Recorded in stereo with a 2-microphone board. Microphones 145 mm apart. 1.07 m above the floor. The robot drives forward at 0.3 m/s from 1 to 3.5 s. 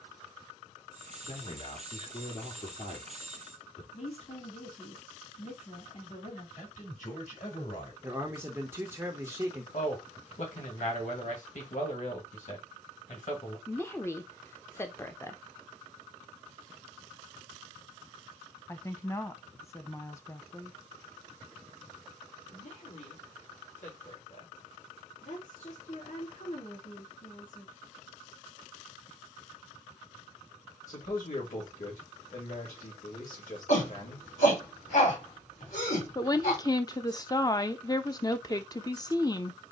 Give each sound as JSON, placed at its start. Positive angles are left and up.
{"t": 1.2, "sound": "a man speaking", "side_deg": 55, "distance_m": 3.0}
{"t": 3.9, "sound": "a woman speaking", "side_deg": 60, "distance_m": 2.5}
{"t": 6.6, "sound": "a man speaking", "side_deg": 70, "distance_m": 3.5}
{"t": 8.0, "sound": "a man speaking", "side_deg": -20, "distance_m": 1.5}
{"t": 9.7, "sound": "a man speaking", "side_deg": 65, "distance_m": 1.7}
{"t": 13.7, "sound": "a woman speaking", "side_deg": 20, "distance_m": 0.6}
{"t": 18.7, "sound": "a woman speaking", "side_deg": 20, "distance_m": 0.7}
{"t": 22.5, "sound": "a woman speaking", "side_deg": 70, "distance_m": 2.5}
{"t": 25.2, "sound": "a woman speaking", "side_deg": 65, "distance_m": 3.0}
{"t": 30.9, "sound": "a man speaking", "side_deg": 75, "distance_m": 2.5}
{"t": 33.7, "sound": "a shout", "side_deg": 75, "distance_m": 3.0}
{"t": 36.1, "sound": "a woman speaking", "side_deg": 30, "distance_m": 0.5}